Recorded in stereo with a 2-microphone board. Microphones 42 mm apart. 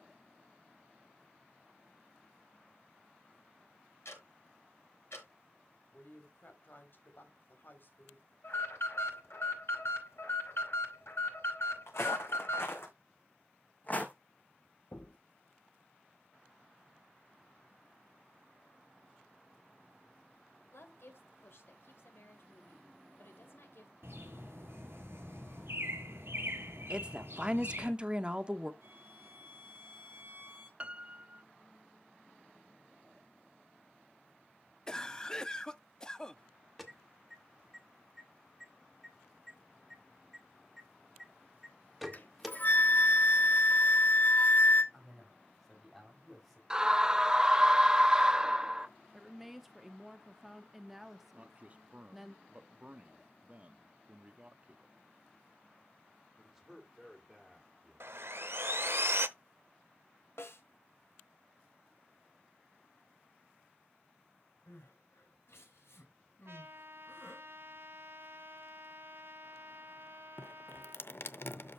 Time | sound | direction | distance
4.0 | ticking | 90° left | 5 m
5.9 | a woman speaking | 50° left (ahead or behind) | 3 m
8.4 | an alarm | 75° left (ahead or behind) | 6 m
11.9 | footsteps | 75° left (ahead or behind) | 3 m
14.9 | a thud | 65° left (ahead or behind) | 3.5 m
20.7 | a woman speaking | 70° left (ahead or behind) | 2.5 m
24.0 | a bird | 65° right (ahead or behind) | 3.5 m
26.9 | a woman speaking | 20° right (ahead or behind) | 1.1 m
28.8 | a violin | 60° right (ahead or behind) | 3.5 m
30.8 | a piano | 25° right (ahead or behind) | 0.5 m
34.9 | a cough | 15° left (ahead or behind) | 0.7 m
36.8 | an alarm | 5° right (ahead or behind) | 1.7 m
42.1 | a flute | 45° left (ahead or behind) | 1.4 m
44.9 | a man speaking | centre (ahead or behind) | 4 m
46.7 | a scream | 15° right (ahead or behind) | 0.5 m
49.1 | a woman speaking | 5° right (ahead or behind) | 0.8 m
51.4 | a man speaking | 35° right (ahead or behind) | 1.0 m
56.4 | a man speaking | centre (ahead or behind) | 1.8 m
58.0 | sawing | 70° right (ahead or behind) | 0.7 m
60.4 | a snare drum | 80° left | 2 m
64.7 | crying | 80° left | 4.5 m
66.5 | a trumpet | 70° right (ahead or behind) | 2.0 m
70.4 | dripping | 60° left (ahead or behind) | 0.6 m